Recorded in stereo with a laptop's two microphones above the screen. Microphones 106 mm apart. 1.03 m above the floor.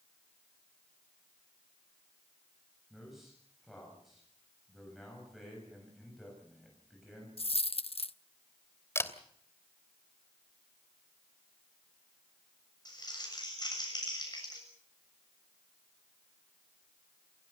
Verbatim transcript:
Those thoughts, though now vague and indefinite, began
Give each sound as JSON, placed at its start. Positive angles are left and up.
{"t": 2.9, "sound": "a man speaking", "side_deg": 0, "distance_m": 7.0}
{"t": 7.4, "sound": "a dropped coin", "side_deg": 65, "distance_m": 0.6}
{"t": 8.9, "sound": "a camera shutter", "side_deg": 25, "distance_m": 2.5}
{"t": 12.8, "sound": "crumpling", "side_deg": 40, "distance_m": 6.5}